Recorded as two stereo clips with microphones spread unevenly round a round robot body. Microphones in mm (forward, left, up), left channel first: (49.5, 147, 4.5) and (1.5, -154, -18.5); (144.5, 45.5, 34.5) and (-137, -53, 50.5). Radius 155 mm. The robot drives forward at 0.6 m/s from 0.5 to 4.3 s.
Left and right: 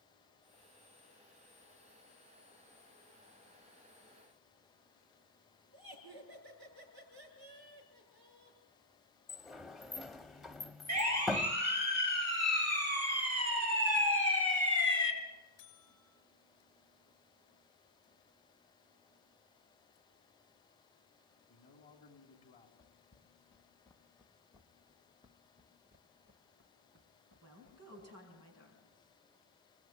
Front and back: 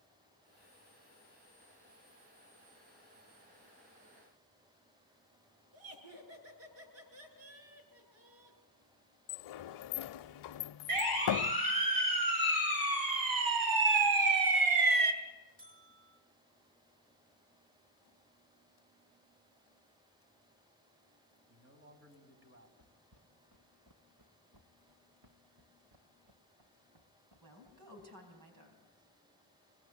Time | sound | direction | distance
5.7 | laughter | 120° right | 7 m
9.3 | a sliding door | 10° right | 0.5 m
10.9 | a siren | 140° right | 6.5 m
15.6 | a buzzer | 135° left | 6.5 m
21.5 | a man speaking | 150° left | 3.5 m
22.8 | footsteps | 155° left | 3 m
27.4 | a woman speaking | 140° right | 4.5 m